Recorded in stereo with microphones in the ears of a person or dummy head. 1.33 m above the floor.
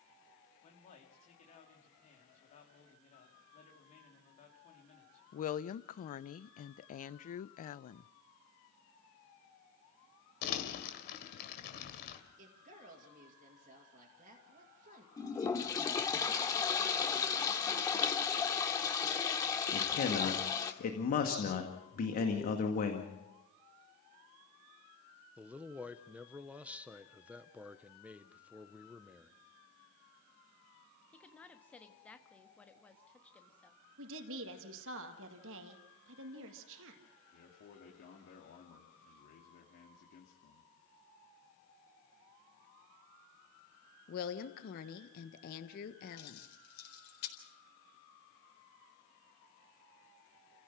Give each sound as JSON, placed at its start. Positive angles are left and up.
{"t": 0.6, "sound": "a man speaking", "side_deg": 40, "distance_m": 4.0}
{"t": 5.3, "sound": "a woman speaking", "side_deg": 40, "distance_m": 0.6}
{"t": 10.4, "sound": "crumpling", "side_deg": 50, "distance_m": 2.0}
{"t": 12.4, "sound": "a woman speaking", "side_deg": -40, "distance_m": 2.5}
{"t": 15.2, "sound": "a toilet flushing", "side_deg": 15, "distance_m": 1.5}
{"t": 19.7, "sound": "a man speaking", "side_deg": 50, "distance_m": 2.0}
{"t": 25.4, "sound": "a man speaking", "side_deg": -5, "distance_m": 1.0}
{"t": 31.1, "sound": "a woman speaking", "side_deg": 10, "distance_m": 1.6}
{"t": 34.0, "sound": "a woman speaking", "side_deg": -70, "distance_m": 1.8}
{"t": 37.3, "sound": "a man speaking", "side_deg": 55, "distance_m": 2.5}
{"t": 44.1, "sound": "a woman speaking", "side_deg": 50, "distance_m": 1.3}
{"t": 46.2, "sound": "keys jangling", "side_deg": 60, "distance_m": 4.5}